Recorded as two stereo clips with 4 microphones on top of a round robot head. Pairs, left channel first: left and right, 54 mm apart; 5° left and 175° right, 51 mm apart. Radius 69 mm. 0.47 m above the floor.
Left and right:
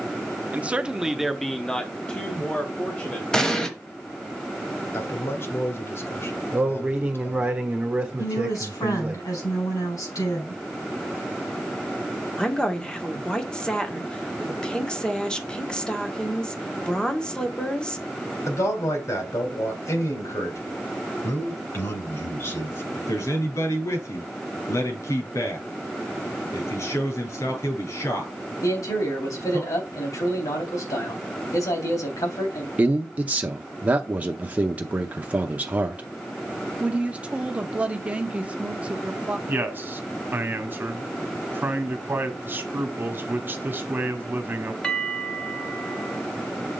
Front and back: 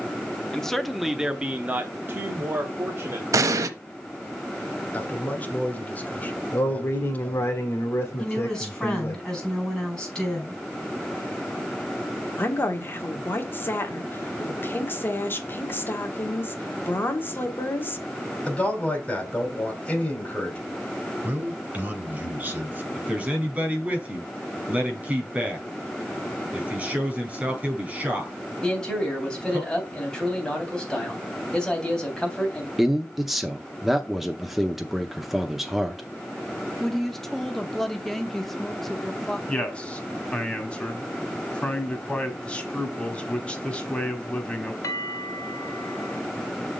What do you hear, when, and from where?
0.5 s a man speaking: 60° right, 1.0 m; by 3.2 s 145° left, 2.0 m
3.3 s an explosion: 170° left, 0.9 m
4.9 s a man speaking: 60° left, 1.6 m
6.5 s a man speaking: 30° right, 1.4 m
8.2 s a woman speaking: 85° left, 5.5 m
12.4 s a woman speaking: 25° left, 1.6 m
18.5 s a man speaking: 75° left, 3.5 m
21.2 s a man speaking: 130° left, 3 m
22.9 s a man speaking: 120° left, 4 m
28.6 s a man speaking: 80° left, 3.5 m
32.8 s a man speaking: 95° right, 0.8 m
36.8 s a woman speaking: 75° right, 0.9 m
39.5 s a man speaking: 55° right, 1.7 m
44.8 s a bell: 15° left, 2.0 m